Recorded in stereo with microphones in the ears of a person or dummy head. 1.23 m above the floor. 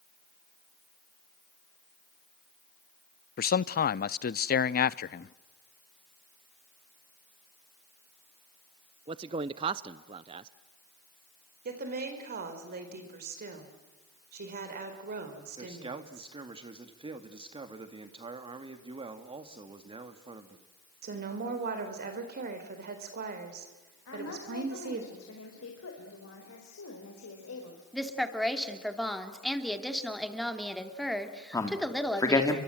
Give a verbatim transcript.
For some time I stood staring after him. What's it going to cost him? Blount asked. Yet the main cause lay deeper still. She had outgrown stimulants. Their scouts and skirmishers had failed to discover that the entire army of Ul also was now in front of them. So no more water was ever carried for the head squires, but it was plain to see that for him to be put into Bond as soon as he is able. This preparation for bonds and the additional ignominy it inferred um, took a little of forget him.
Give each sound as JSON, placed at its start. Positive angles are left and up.
{"t": 3.4, "sound": "a man speaking", "side_deg": 50, "distance_m": 0.6}
{"t": 9.1, "sound": "a man speaking", "side_deg": -20, "distance_m": 0.6}
{"t": 11.7, "sound": "a woman speaking", "side_deg": -45, "distance_m": 4.0}
{"t": 15.6, "sound": "a man speaking", "side_deg": -25, "distance_m": 2.0}
{"t": 21.0, "sound": "a woman speaking", "side_deg": -50, "distance_m": 4.0}
{"t": 24.1, "sound": "a woman speaking", "side_deg": 85, "distance_m": 4.5}
{"t": 27.9, "sound": "a woman speaking", "side_deg": 0, "distance_m": 3.0}
{"t": 31.5, "sound": "a man speaking", "side_deg": 20, "distance_m": 3.0}